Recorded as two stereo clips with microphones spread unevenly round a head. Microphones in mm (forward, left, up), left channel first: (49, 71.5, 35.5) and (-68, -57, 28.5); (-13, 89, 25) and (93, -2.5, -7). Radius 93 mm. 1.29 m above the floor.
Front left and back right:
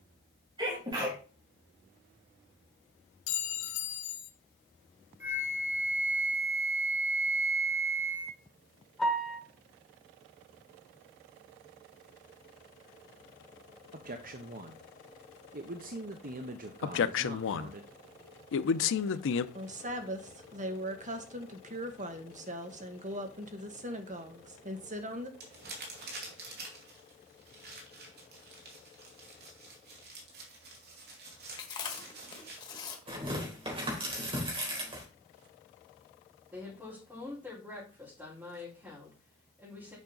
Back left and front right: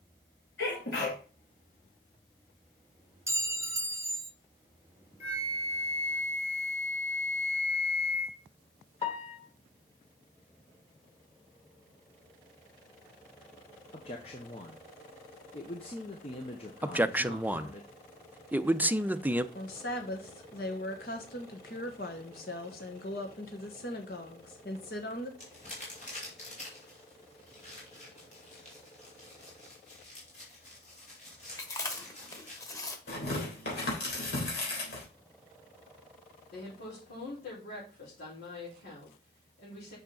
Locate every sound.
0.6 s a sneeze: 160° left, 2.5 m
3.3 s a clink: 35° left, 0.9 m
5.2 s a flute: 150° left, 2.0 m
9.0 s a piano: 135° left, 1.5 m
13.9 s a man speaking: 160° right, 0.8 m
16.8 s a man speaking: 35° left, 0.6 m
19.6 s a woman speaking: straight behind, 1.3 m
25.4 s crumpling: 160° right, 2.5 m
31.6 s chewing: 105° left, 1.3 m
33.1 s tearing paper: 165° left, 3.5 m
36.5 s a woman speaking: 150° left, 4 m